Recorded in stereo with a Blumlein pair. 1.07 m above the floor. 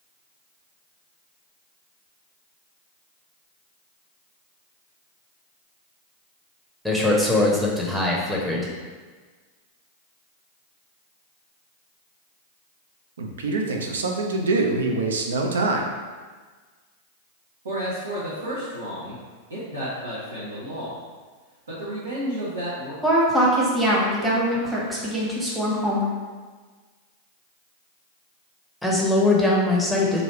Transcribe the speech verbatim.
Their short swords lifted high flickered. When Peter thinks of something to do, he wastes no time. For as for the first wrong, it doth but offend the law. But the revenge of that... Four o'clock is the hour the government clerks begin to swarm home. As lower down my sight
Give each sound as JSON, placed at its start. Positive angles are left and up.
{"t": 6.8, "sound": "a man speaking", "azimuth_deg": 0, "distance_m": 0.8}
{"t": 13.2, "sound": "a man speaking", "azimuth_deg": -65, "distance_m": 0.5}
{"t": 17.6, "sound": "a man speaking", "azimuth_deg": -70, "distance_m": 1.1}
{"t": 23.0, "sound": "a woman speaking", "azimuth_deg": -5, "distance_m": 1.1}
{"t": 28.8, "sound": "a woman speaking", "azimuth_deg": 0, "distance_m": 0.8}